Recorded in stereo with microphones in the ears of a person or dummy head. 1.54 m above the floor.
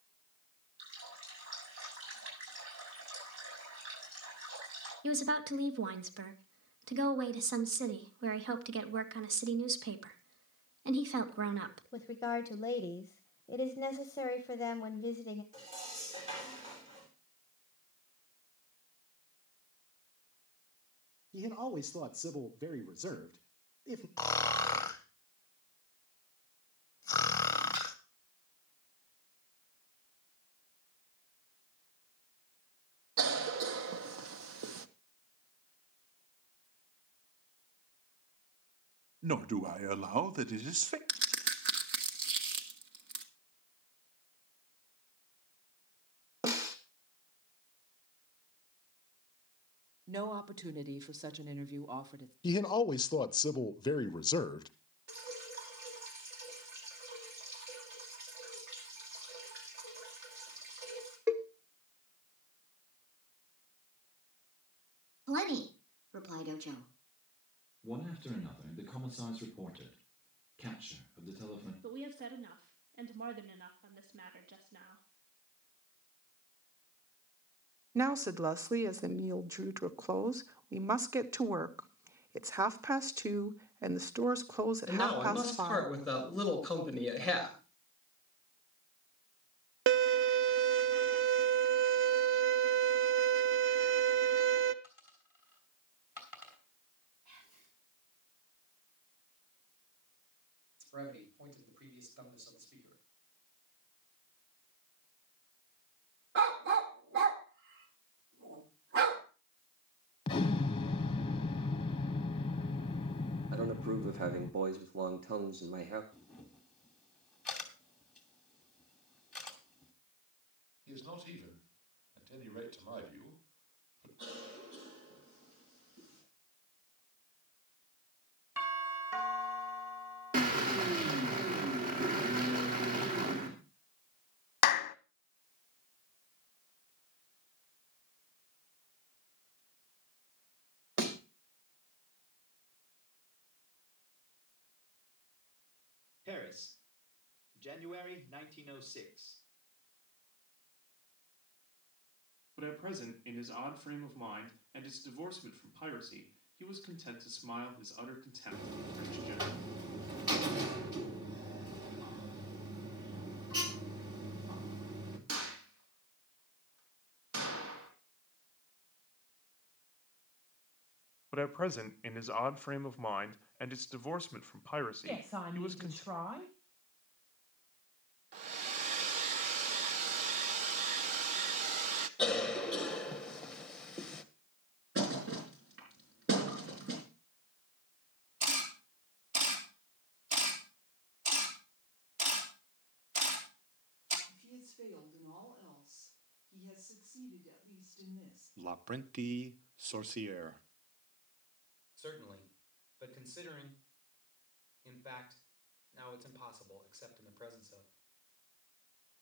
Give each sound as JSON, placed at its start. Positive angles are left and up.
{"t": 0.8, "sound": "a running tap", "side_deg": -85, "distance_m": 7.5}
{"t": 5.0, "sound": "a woman speaking", "side_deg": -70, "distance_m": 1.8}
{"t": 11.9, "sound": "a woman speaking", "side_deg": 20, "distance_m": 1.0}
{"t": 15.5, "sound": "dishes clattering", "side_deg": -30, "distance_m": 3.5}
{"t": 21.3, "sound": "a man speaking", "side_deg": -20, "distance_m": 0.8}
{"t": 24.2, "sound": "snoring", "side_deg": 20, "distance_m": 0.7}
{"t": 27.7, "sound": "a splash", "side_deg": -35, "distance_m": 5.0}
{"t": 33.2, "sound": "a cough", "side_deg": -75, "distance_m": 1.0}
{"t": 39.2, "sound": "a man speaking", "side_deg": -35, "distance_m": 0.6}
{"t": 41.1, "sound": "a crack", "side_deg": -55, "distance_m": 1.3}
{"t": 46.4, "sound": "a snare drum", "side_deg": -15, "distance_m": 1.0}
{"t": 50.1, "sound": "a woman speaking", "side_deg": -25, "distance_m": 1.1}
{"t": 52.4, "sound": "a man speaking", "side_deg": 25, "distance_m": 0.5}
{"t": 55.1, "sound": "dripping", "side_deg": -55, "distance_m": 2.5}
{"t": 61.3, "sound": "a cowbell", "side_deg": -15, "distance_m": 0.9}
{"t": 65.3, "sound": "a woman speaking", "side_deg": -75, "distance_m": 2.5}
{"t": 67.8, "sound": "a man speaking", "side_deg": -10, "distance_m": 4.5}
{"t": 71.8, "sound": "a woman speaking", "side_deg": -55, "distance_m": 1.8}
{"t": 78.0, "sound": "a woman speaking", "side_deg": -15, "distance_m": 0.7}
{"t": 84.9, "sound": "a man speaking", "side_deg": 5, "distance_m": 6.0}
{"t": 89.9, "sound": "a violin", "side_deg": -55, "distance_m": 0.6}
{"t": 94.8, "sound": "a dropped coin", "side_deg": -10, "distance_m": 3.0}
{"t": 97.2, "sound": "whispering", "side_deg": -50, "distance_m": 5.5}
{"t": 100.8, "sound": "a man speaking", "side_deg": -55, "distance_m": 6.5}
{"t": 106.3, "sound": "a dog barking", "side_deg": -60, "distance_m": 2.0}
{"t": 110.3, "sound": "an explosion", "side_deg": 30, "distance_m": 1.0}
{"t": 113.5, "sound": "a man speaking", "side_deg": -50, "distance_m": 1.1}
{"t": 116.1, "sound": "a camera shutter", "side_deg": 5, "distance_m": 2.5}
{"t": 120.9, "sound": "a man speaking", "side_deg": -40, "distance_m": 10.0}
{"t": 124.2, "sound": "a cough", "side_deg": -65, "distance_m": 9.0}
{"t": 128.6, "sound": "a doorbell", "side_deg": -10, "distance_m": 3.5}
{"t": 130.3, "sound": "a drill", "side_deg": -45, "distance_m": 2.5}
{"t": 134.6, "sound": "a clap", "side_deg": 50, "distance_m": 0.6}
{"t": 141.0, "sound": "a thud", "side_deg": -70, "distance_m": 3.5}
{"t": 146.2, "sound": "a man speaking", "side_deg": -35, "distance_m": 4.5}
{"t": 152.6, "sound": "a man speaking", "side_deg": -30, "distance_m": 3.5}
{"t": 158.5, "sound": "a buzzer", "side_deg": -20, "distance_m": 2.5}
{"t": 165.3, "sound": "a gunshot", "side_deg": -85, "distance_m": 3.0}
{"t": 171.3, "sound": "a man speaking", "side_deg": 10, "distance_m": 0.8}
{"t": 175.0, "sound": "a woman speaking", "side_deg": -10, "distance_m": 1.8}
{"t": 178.3, "sound": "a hair dryer", "side_deg": -40, "distance_m": 0.7}
{"t": 182.2, "sound": "a cough", "side_deg": 5, "distance_m": 1.5}
{"t": 184.9, "sound": "a thud", "side_deg": -60, "distance_m": 4.5}
{"t": 188.4, "sound": "a camera shutter", "side_deg": -45, "distance_m": 3.5}
{"t": 194.3, "sound": "a woman speaking", "side_deg": -60, "distance_m": 5.5}
{"t": 198.6, "sound": "a man speaking", "side_deg": -40, "distance_m": 0.9}
{"t": 202.0, "sound": "a man speaking", "side_deg": -20, "distance_m": 5.5}